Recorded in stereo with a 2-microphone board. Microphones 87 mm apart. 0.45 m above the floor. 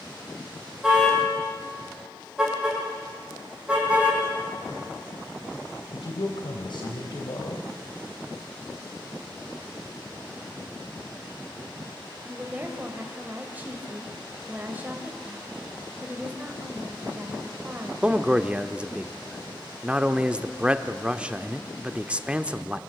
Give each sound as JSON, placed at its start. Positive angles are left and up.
{"t": 0.8, "sound": "a car horn", "side_deg": -5, "distance_m": 6.0}
{"t": 5.9, "sound": "a man speaking", "side_deg": 65, "distance_m": 2.0}
{"t": 12.2, "sound": "a woman speaking", "side_deg": -20, "distance_m": 2.0}
{"t": 18.0, "sound": "a man speaking", "side_deg": -10, "distance_m": 0.8}